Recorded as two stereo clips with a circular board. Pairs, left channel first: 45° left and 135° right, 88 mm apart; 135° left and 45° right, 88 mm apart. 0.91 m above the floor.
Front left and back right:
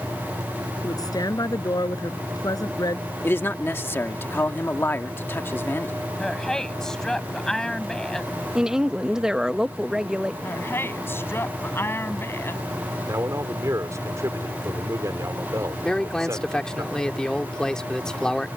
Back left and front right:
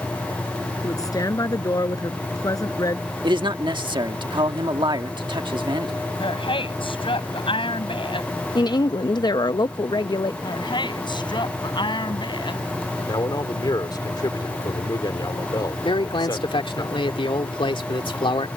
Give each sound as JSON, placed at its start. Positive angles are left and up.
{"t": 0.8, "sound": "a woman speaking", "azimuth_deg": 90}
{"t": 3.2, "sound": "a man speaking", "azimuth_deg": -20}
{"t": 6.2, "sound": "a woman speaking", "azimuth_deg": 130}
{"t": 8.6, "sound": "a woman speaking", "azimuth_deg": 145}
{"t": 10.4, "sound": "a woman speaking", "azimuth_deg": 105}
{"t": 13.1, "sound": "a man speaking", "azimuth_deg": 175}
{"t": 15.8, "sound": "a man speaking", "azimuth_deg": 125}